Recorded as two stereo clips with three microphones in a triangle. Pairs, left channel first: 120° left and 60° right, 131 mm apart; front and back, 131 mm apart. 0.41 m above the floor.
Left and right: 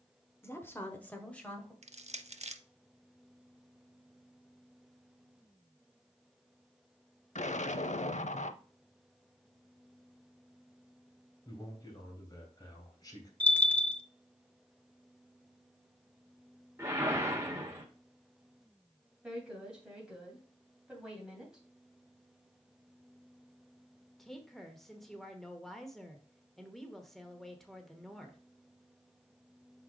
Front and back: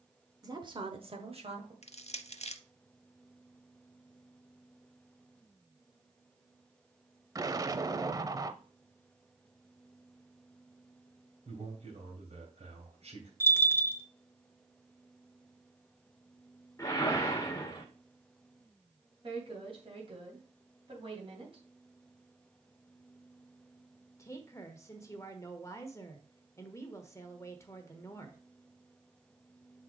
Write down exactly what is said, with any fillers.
Zap saw that several shop We won't get onto that now. She Very good, very good. But wait a minute. Take her, since you are no wiser, and we will sail away toward the north.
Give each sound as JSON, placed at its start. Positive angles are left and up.
{"t": 0.4, "sound": "a woman speaking", "azimuth_deg": 165, "distance_m": 1.0}
{"t": 1.8, "sound": "crushing", "azimuth_deg": -30, "distance_m": 0.6}
{"t": 7.3, "sound": "an explosion", "azimuth_deg": 125, "distance_m": 0.5}
{"t": 11.4, "sound": "a man speaking", "azimuth_deg": 175, "distance_m": 2.5}
{"t": 13.4, "sound": "a bell", "azimuth_deg": 55, "distance_m": 0.7}
{"t": 16.8, "sound": "a whoosh", "azimuth_deg": -25, "distance_m": 1.3}
{"t": 19.2, "sound": "a woman speaking", "azimuth_deg": -145, "distance_m": 3.0}
{"t": 24.2, "sound": "a woman speaking", "azimuth_deg": 35, "distance_m": 1.1}